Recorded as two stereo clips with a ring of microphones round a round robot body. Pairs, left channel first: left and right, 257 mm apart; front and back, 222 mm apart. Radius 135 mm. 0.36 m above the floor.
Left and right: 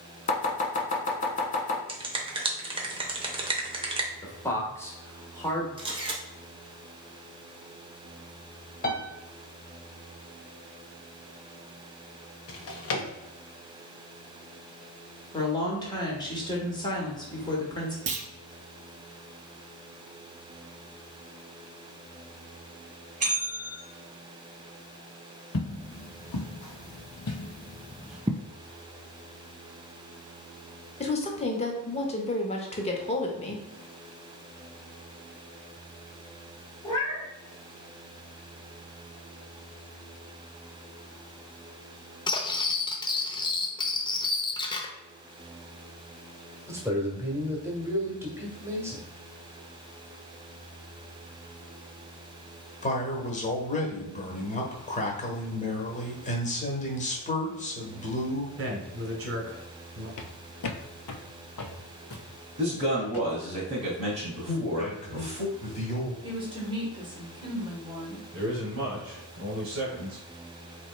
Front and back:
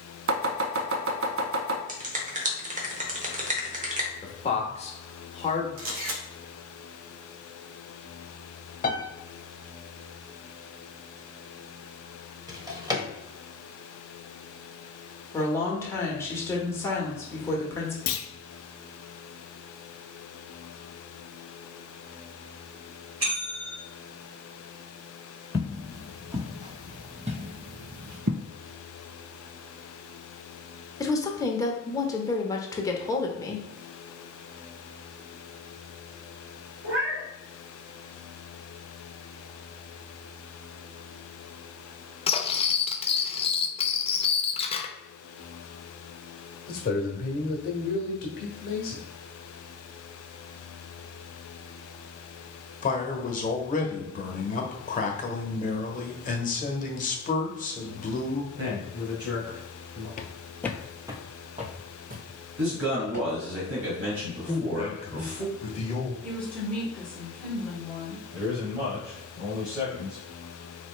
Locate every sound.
0.3 s chopping: 150° left, 0.9 m
1.9 s a finger snap: 150° right, 0.9 m
4.2 s a man speaking: 20° left, 1.2 m
5.8 s a camera shutter: 160° right, 0.9 m
8.8 s a piano: 40° left, 1.2 m
12.5 s a drawer: 110° left, 1.1 m
15.3 s a woman speaking: 55° left, 1.4 m
18.1 s a clunk: 25° right, 0.6 m
23.2 s a bell: 150° right, 1.9 m
25.5 s footsteps: 100° left, 1.8 m; by 28.4 s 150° right, 0.5 m
31.0 s a woman speaking: 55° left, 0.9 m
36.8 s a cat meowing: 165° left, 2 m
42.3 s cutlery clinking: 35° left, 0.6 m
46.7 s a man speaking: 15° right, 1.4 m
52.8 s a man speaking: 40° left, 1.2 m
58.6 s a man speaking: 110° right, 1.6 m
60.2 s footsteps: 55° left, 0.6 m; by 63.4 s 140° left, 1.9 m
62.6 s a man speaking: 155° right, 2.0 m
64.5 s a man speaking: 45° left, 1.5 m
66.2 s a woman speaking: 75° right, 1.4 m
68.3 s a man speaking: 110° right, 1.5 m